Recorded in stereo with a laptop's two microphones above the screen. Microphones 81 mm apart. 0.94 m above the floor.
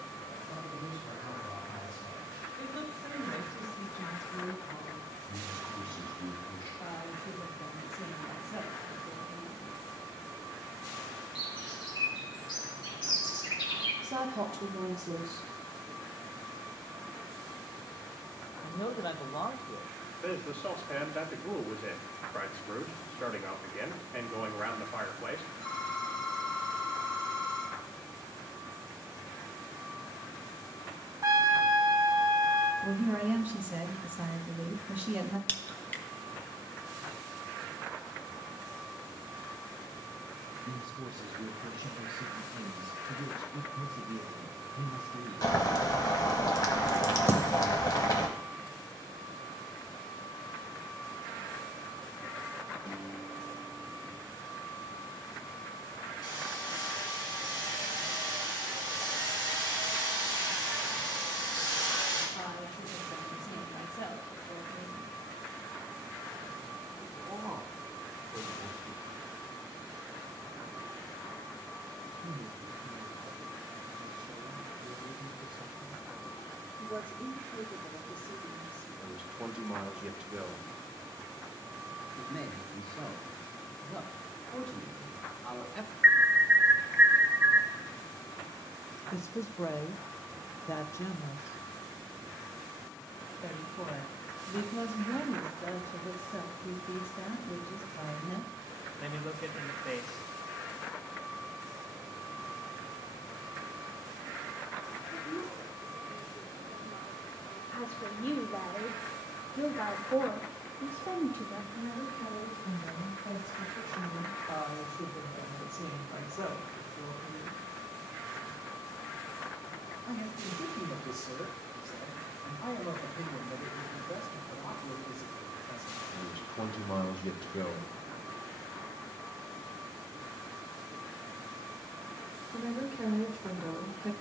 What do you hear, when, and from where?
0.5 s a man speaking: 70° left (ahead or behind), 3 m
2.6 s a woman speaking: 45° left (ahead or behind), 2 m
5.2 s a man speaking: 55° left (ahead or behind), 3 m
6.8 s a woman speaking: 40° left (ahead or behind), 1.4 m
11.3 s a bird: 65° left (ahead or behind), 2 m
14.0 s a woman speaking: 50° right (ahead or behind), 0.8 m
18.6 s a man speaking: 55° left (ahead or behind), 0.8 m
20.2 s a man speaking: 20° left (ahead or behind), 1.7 m
25.6 s a phone ringing: 65° left (ahead or behind), 1.9 m
31.2 s a trumpet: 45° right (ahead or behind), 1.2 m
32.8 s a woman speaking: 20° right (ahead or behind), 1.5 m
35.5 s a crack: 20° left (ahead or behind), 0.5 m
40.6 s a man speaking: 65° right (ahead or behind), 0.7 m
45.4 s boiling: 55° left (ahead or behind), 1.1 m
47.3 s a dropped coin: 25° right (ahead or behind), 1.4 m
52.9 s a guitar: 70° left (ahead or behind), 5 m
56.2 s hammering: 60° left (ahead or behind), 3.5 m
62.4 s a woman speaking: 55° left (ahead or behind), 1.6 m
67.0 s a man speaking: 10° right (ahead or behind), 0.9 m
72.2 s a man speaking: 75° right (ahead or behind), 0.8 m
76.8 s a woman speaking: 15° left (ahead or behind), 2 m
79.0 s a man speaking: 15° right (ahead or behind), 1.3 m
82.2 s a man speaking: 10° left (ahead or behind), 0.7 m
86.0 s an alarm: 5° right (ahead or behind), 0.9 m
89.1 s a woman speaking: 35° left (ahead or behind), 0.7 m
93.4 s a woman speaking: 25° left (ahead or behind), 1.2 m
99.0 s a man speaking: centre (ahead or behind), 1.1 m
105.1 s a woman speaking: 25° left (ahead or behind), 2.5 m
107.7 s a woman speaking: 20° left (ahead or behind), 1.7 m
111.7 s a woman speaking: 45° left (ahead or behind), 2 m
114.5 s a woman speaking: 60° left (ahead or behind), 2 m
120.1 s a man speaking: 50° left (ahead or behind), 1.7 m
126.1 s a man speaking: 80° left, 1.1 m
132.5 s a woman speaking: 5° right (ahead or behind), 0.9 m